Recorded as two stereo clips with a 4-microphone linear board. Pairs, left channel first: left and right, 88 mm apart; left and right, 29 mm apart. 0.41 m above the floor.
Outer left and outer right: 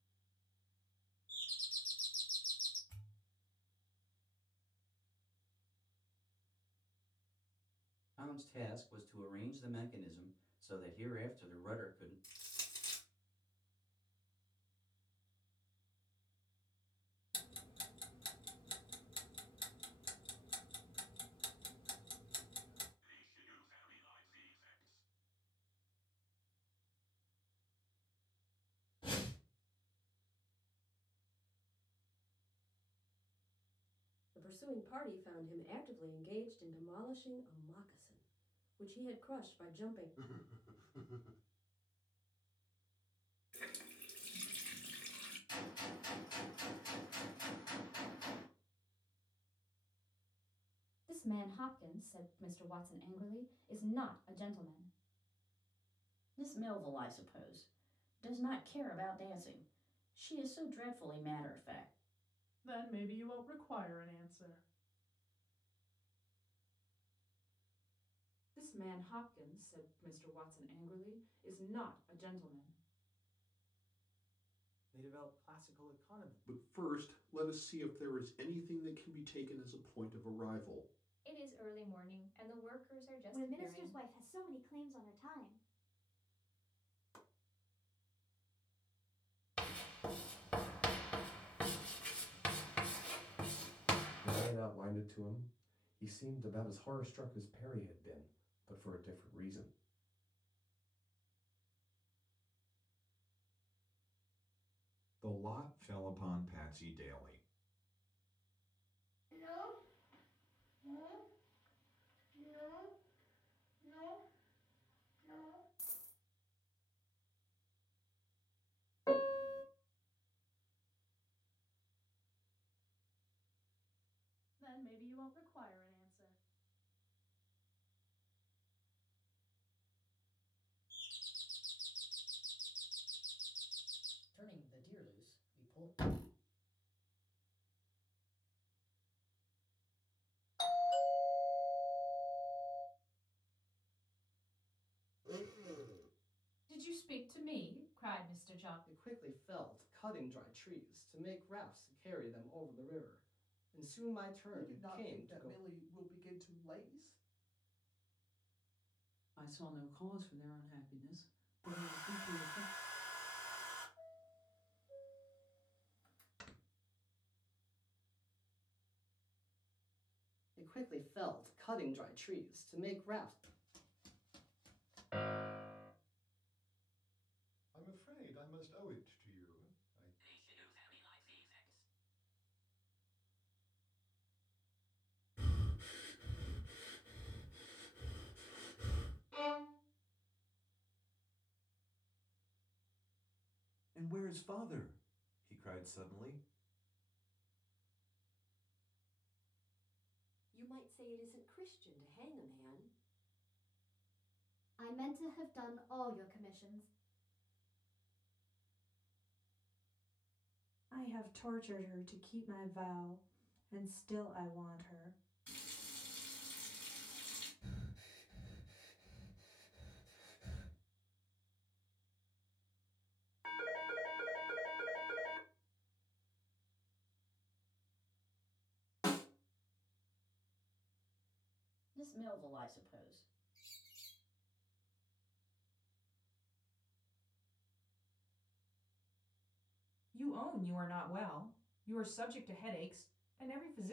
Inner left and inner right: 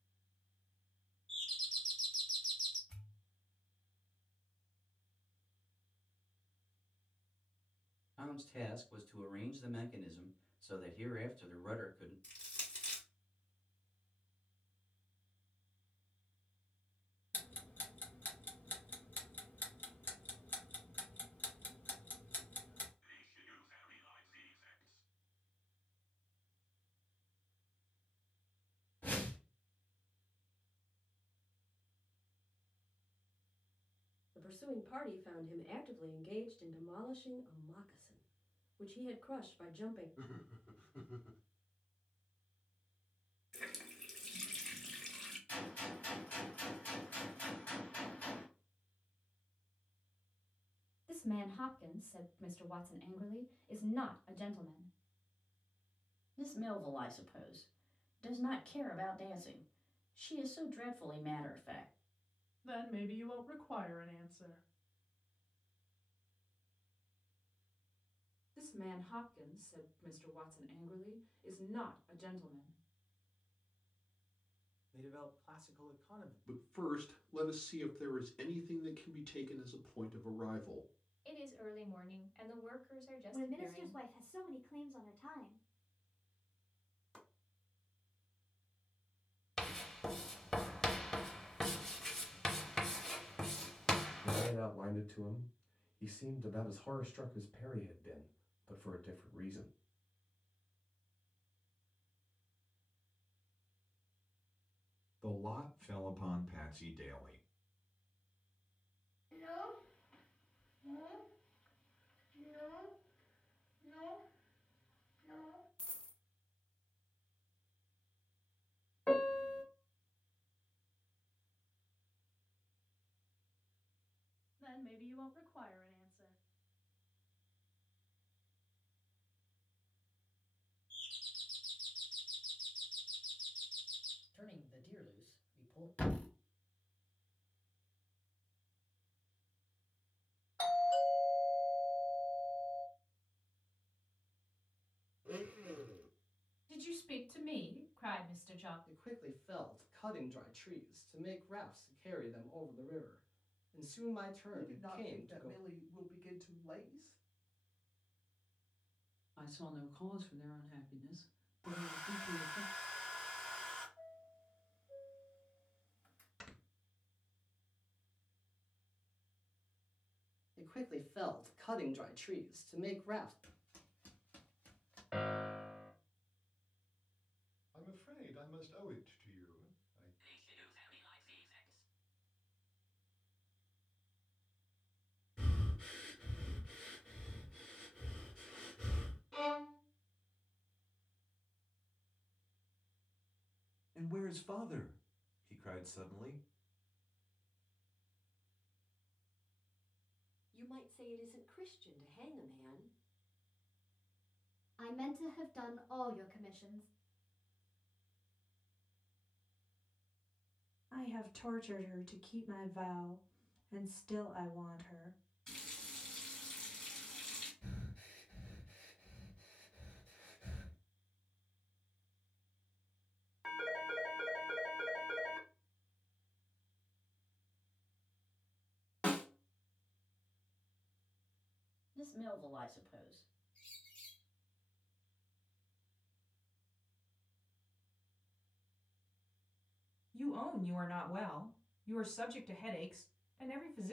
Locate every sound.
1.3 s a doorbell: 20° left (ahead or behind), 1.4 m
2.9 s a pop: 30° left (ahead or behind), 1.1 m
8.2 s a man speaking: 35° left (ahead or behind), 2 m
12.2 s crushing: 40° left (ahead or behind), 1.8 m
17.3 s ticking: 80° left, 0.7 m
23.0 s whispering: 55° left (ahead or behind), 1.9 m
29.0 s a whoosh: 80° left, 1.0 m
34.4 s a woman speaking: 25° left (ahead or behind), 1.2 m
40.2 s laughter: 35° left (ahead or behind), 1.4 m
43.5 s a running tap: 10° left (ahead or behind), 0.8 m
45.5 s a gunshot: 55° left (ahead or behind), 1.9 m
51.1 s a woman speaking: 50° left (ahead or behind), 1.6 m
56.4 s a woman speaking: 30° left (ahead or behind), 1.5 m
62.6 s a woman speaking: 25° left (ahead or behind), 1.3 m
68.6 s a woman speaking: 15° left (ahead or behind), 1.0 m
74.9 s a man speaking: 20° right (ahead or behind), 0.7 m
76.5 s a man speaking: 25° left (ahead or behind), 0.9 m
81.2 s a woman speaking: 20° left (ahead or behind), 1.3 m
83.3 s a woman speaking: 35° left (ahead or behind), 1.4 m
87.1 s chopping: 30° left (ahead or behind), 1.3 m
89.6 s writing: 15° left (ahead or behind), 0.7 m
94.2 s a man speaking: 40° left (ahead or behind), 1.5 m
105.2 s a man speaking: 10° left (ahead or behind), 0.8 m
109.3 s a child speaking: 30° left (ahead or behind), 1.4 m
115.8 s a dropped coin: 40° left (ahead or behind), 0.7 m
119.1 s a piano: 45° left (ahead or behind), 0.9 m
124.6 s a woman speaking: 45° left (ahead or behind), 1.9 m
130.9 s a doorbell: 30° left (ahead or behind), 2 m
134.3 s a man speaking: 55° left (ahead or behind), 1.4 m
136.0 s a thud: 55° left (ahead or behind), 0.9 m
140.6 s a doorbell: 45° left (ahead or behind), 2 m
145.2 s a blender: 50° right (ahead or behind), 0.5 m
146.7 s a woman speaking: 60° left (ahead or behind), 2 m
148.9 s a man speaking: 15° left (ahead or behind), 1.1 m
154.5 s a woman speaking: 50° left (ahead or behind), 2 m
159.4 s a woman speaking: 35° left (ahead or behind), 1.3 m
161.6 s a hair dryer: 25° left (ahead or behind), 0.8 m
164.0 s a chime: 60° left (ahead or behind), 2 m
166.4 s snoring: centre (ahead or behind), 0.8 m
170.6 s a man speaking: 15° left (ahead or behind), 0.7 m
173.4 s footsteps: 50° left (ahead or behind), 1.6 m; by 175.0 s 55° left (ahead or behind), 1.1 m
175.1 s a piano: 5° right (ahead or behind), 0.7 m
177.7 s a man speaking: 30° left (ahead or behind), 1.9 m
180.2 s whispering: centre (ahead or behind), 1.1 m
185.4 s breathing: 20° left (ahead or behind), 1.4 m
189.3 s a violin: 15° left (ahead or behind), 0.6 m
193.9 s a man speaking: 20° left (ahead or behind), 0.9 m
200.5 s a woman speaking: 25° left (ahead or behind), 1.0 m
204.8 s a woman speaking: 20° left (ahead or behind), 0.9 m
210.9 s a woman speaking: 15° left (ahead or behind), 1.4 m
215.5 s a running tap: 20° left (ahead or behind), 1.1 m
217.6 s breathing: 45° left (ahead or behind), 1.4 m
223.4 s a phone ringing: 5° right (ahead or behind), 0.9 m
229.0 s a snare drum: 45° left (ahead or behind), 0.9 m
231.9 s a woman speaking: 50° left (ahead or behind), 2 m
233.6 s a bird: 40° left (ahead or behind), 1.3 m
240.1 s a woman speaking: 15° left (ahead or behind), 1.3 m